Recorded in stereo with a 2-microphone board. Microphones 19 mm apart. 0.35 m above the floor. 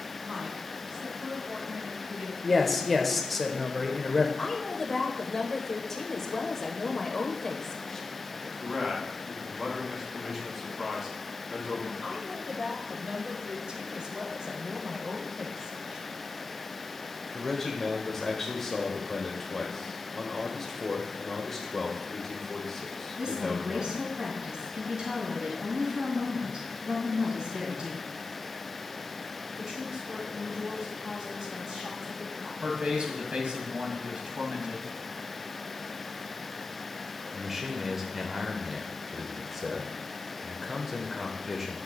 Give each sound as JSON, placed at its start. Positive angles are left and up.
{"t": 0.2, "sound": "a woman speaking", "side_deg": -35, "distance_m": 3.0}
{"t": 2.4, "sound": "a man speaking", "side_deg": 5, "distance_m": 0.9}
{"t": 4.4, "sound": "a woman speaking", "side_deg": 20, "distance_m": 1.0}
{"t": 8.6, "sound": "a man speaking", "side_deg": -20, "distance_m": 2.5}
{"t": 12.0, "sound": "a woman speaking", "side_deg": -45, "distance_m": 1.2}
{"t": 17.3, "sound": "a man speaking", "side_deg": 15, "distance_m": 1.1}
{"t": 23.2, "sound": "a woman speaking", "side_deg": -50, "distance_m": 4.0}
{"t": 29.6, "sound": "a woman speaking", "side_deg": -40, "distance_m": 4.0}
{"t": 32.6, "sound": "a man speaking", "side_deg": -60, "distance_m": 1.9}
{"t": 37.3, "sound": "a man speaking", "side_deg": -15, "distance_m": 0.8}